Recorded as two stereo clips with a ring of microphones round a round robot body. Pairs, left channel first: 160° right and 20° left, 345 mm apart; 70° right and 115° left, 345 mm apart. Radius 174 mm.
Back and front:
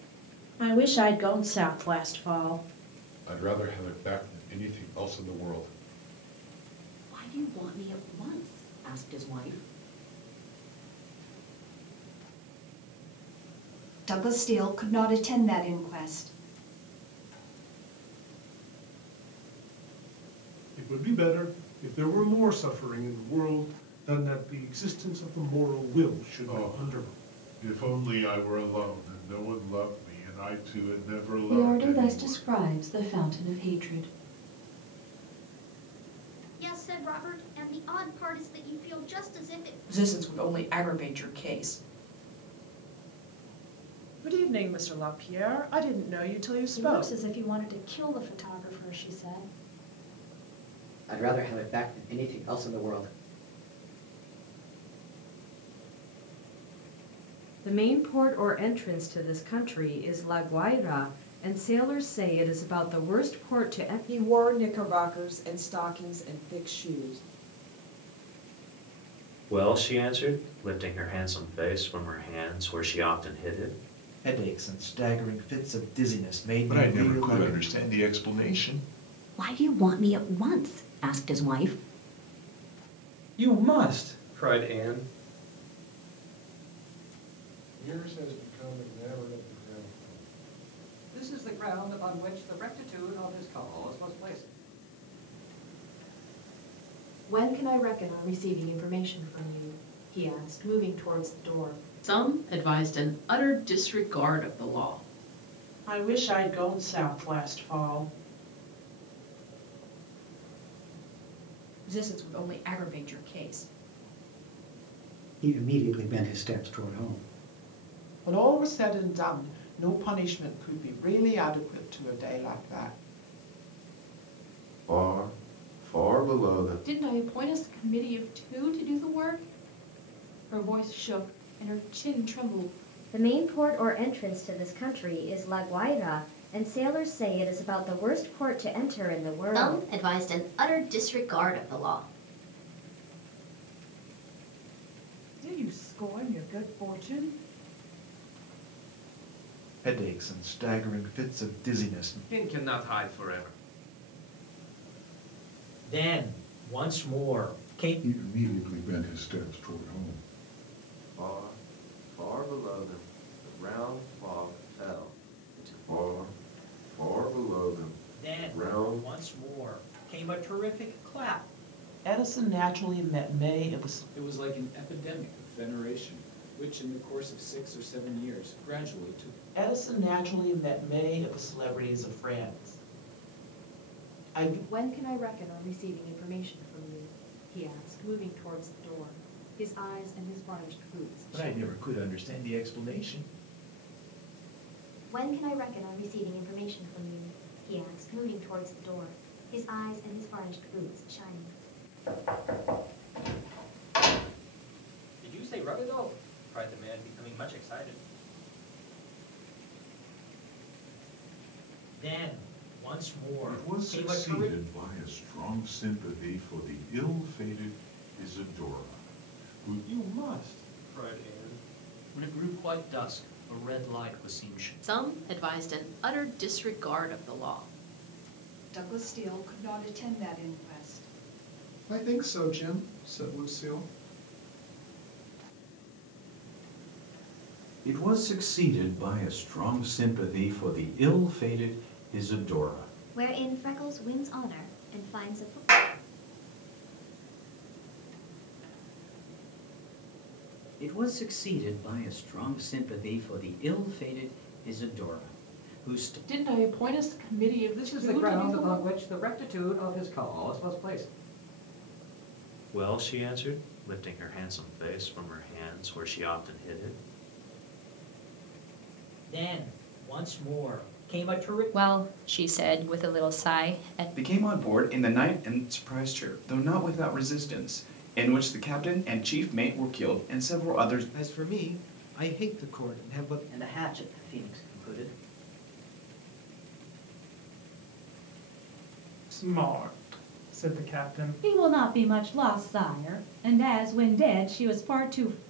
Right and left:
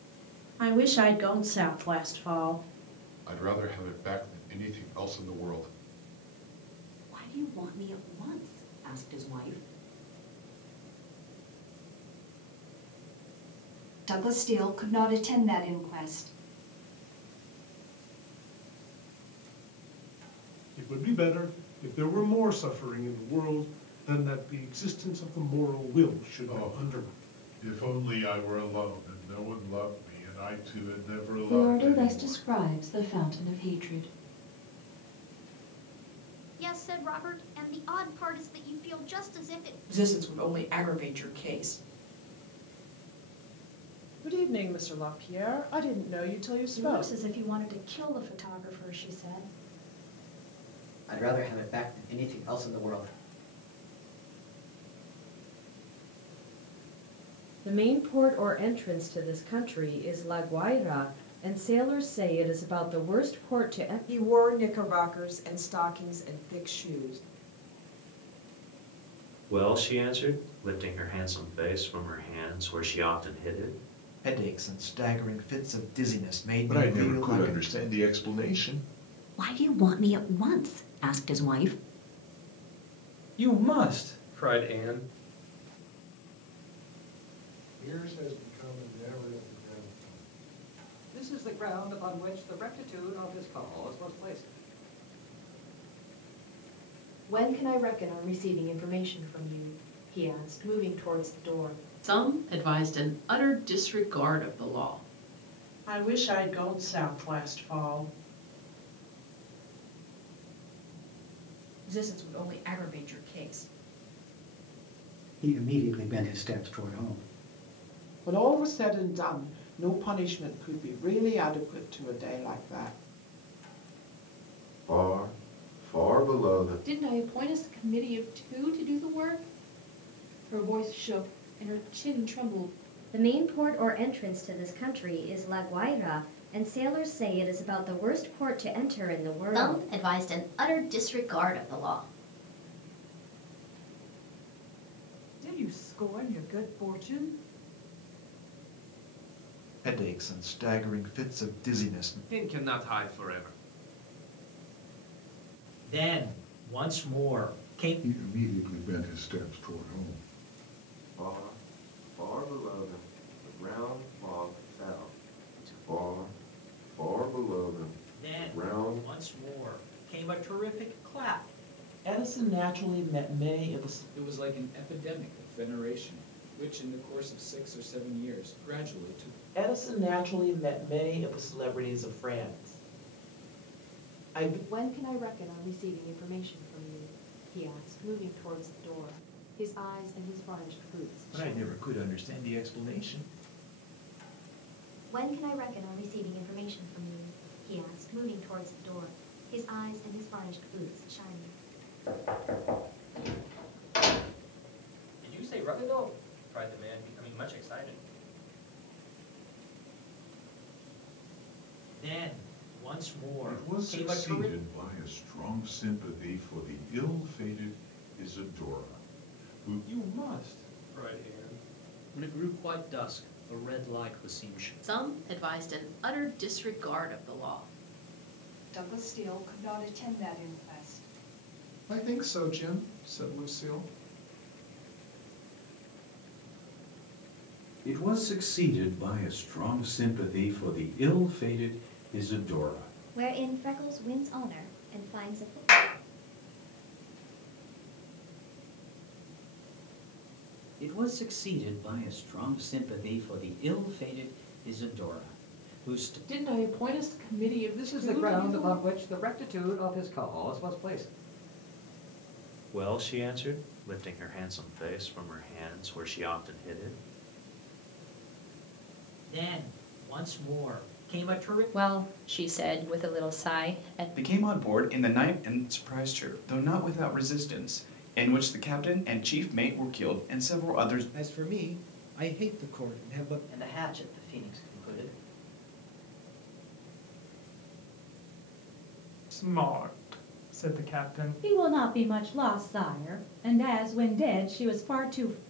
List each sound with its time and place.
0.6 s a woman speaking: 135° left, 1.0 m; by 2.6 s 5° left, 0.7 m
3.3 s a man speaking: 135° left, 1.0 m
7.1 s a woman speaking: 110° left, 0.9 m
14.1 s a woman speaking: 110° left, 1.3 m
20.8 s a man speaking: 35° right, 1.4 m
26.5 s a man speaking: 10° right, 1.7 m
31.5 s a woman speaking: 25° right, 1.3 m
36.6 s a woman speaking: 105° right, 0.5 m
39.9 s a woman speaking: 115° left, 1.2 m
44.2 s a woman speaking: straight ahead, 0.6 m
46.8 s a woman speaking: 160° left, 0.7 m
51.1 s a man speaking: 50° right, 1.4 m
57.6 s a woman speaking: straight behind, 0.5 m
64.1 s a woman speaking: 50° right, 0.8 m
69.5 s a man speaking: 115° left, 1.1 m
74.2 s a man speaking: 90° right, 0.9 m
76.7 s a man speaking: 145° right, 0.8 m
79.4 s a woman speaking: 65° right, 0.6 m
83.4 s a man speaking: 30° right, 0.9 m
87.8 s a man speaking: 65° right, 1.8 m
91.1 s a man speaking: 35° right, 1.3 m
97.3 s a woman speaking: 105° right, 1.1 m
102.0 s a woman speaking: 155° left, 0.8 m
105.9 s a woman speaking: 65° right, 1.9 m
111.9 s a woman speaking: 65° left, 1.0 m
115.4 s a man speaking: 30° left, 0.8 m
118.3 s a woman speaking: 145° right, 0.8 m
124.9 s a man speaking: 20° right, 1.4 m
126.8 s a woman speaking: 175° left, 0.8 m
133.1 s a woman speaking: 130° left, 0.5 m
139.5 s a woman speaking: 25° left, 1.2 m
145.4 s a woman speaking: 45° right, 1.0 m
149.8 s a man speaking: 60° right, 0.9 m
152.3 s a man speaking: 155° left, 0.7 m
155.9 s a man speaking: 130° left, 1.1 m
158.0 s a man speaking: 120° right, 0.9 m
161.2 s a man speaking: 10° left, 1.3 m
165.9 s a man speaking: 35° right, 1.3 m
168.2 s a man speaking: 105° right, 1.1 m
172.1 s a woman speaking: 40° left, 0.9 m
174.2 s a man speaking: 155° left, 1.1 m
179.6 s a woman speaking: 150° right, 1.4 m
184.7 s a woman speaking: 130° right, 0.9 m
191.3 s a man speaking: 75° right, 0.6 m
195.1 s a woman speaking: 160° left, 0.8 m
202.1 s knocking: 135° right, 1.1 m
205.2 s a man speaking: 70° right, 1.7 m
212.0 s a man speaking: 160° right, 1.0 m
213.5 s a man speaking: 50° right, 1.2 m
219.9 s a man speaking: 25° right, 1.7 m
222.1 s a man speaking: 130° right, 0.8 m
224.8 s a woman speaking: 65° left, 0.6 m
228.7 s a woman speaking: 65° right, 1.5 m
231.9 s a woman speaking: 105° right, 1.3 m
237.8 s a man speaking: 10° right, 0.8 m
243.2 s a woman speaking: 170° left, 0.6 m
245.7 s a clap: 60° right, 0.9 m
250.8 s a man speaking: 165° left, 0.7 m
256.3 s a woman speaking: 40° left, 0.7 m
257.8 s a man speaking: 125° right, 0.6 m
262.7 s a man speaking: 160° right, 0.5 m
269.3 s a man speaking: 135° left, 1.1 m
271.7 s a woman speaking: 25° left, 0.5 m
274.2 s a man speaking: 70° right, 1.0 m
281.1 s a man speaking: 170° left, 0.5 m
283.5 s a man speaking: 60° right, 1.5 m
289.3 s a woman speaking: 40° right, 0.9 m
291.4 s a woman speaking: 25° left, 0.5 m